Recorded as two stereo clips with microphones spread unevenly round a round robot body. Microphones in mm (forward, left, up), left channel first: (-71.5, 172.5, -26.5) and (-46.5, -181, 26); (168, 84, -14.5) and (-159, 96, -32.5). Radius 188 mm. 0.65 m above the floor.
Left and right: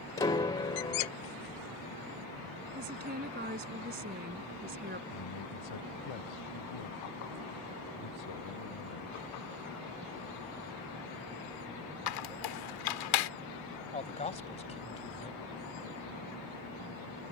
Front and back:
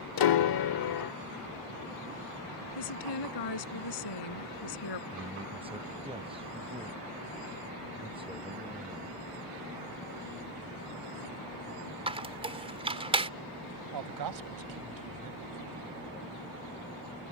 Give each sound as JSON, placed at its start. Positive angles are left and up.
{"t": 0.2, "sound": "a piano", "azimuth_deg": 15}
{"t": 2.8, "sound": "a woman speaking", "azimuth_deg": -20}
{"t": 5.1, "sound": "a man speaking", "azimuth_deg": 105}
{"t": 12.1, "sound": "a squeak", "azimuth_deg": 105}
{"t": 13.9, "sound": "a man speaking", "azimuth_deg": 165}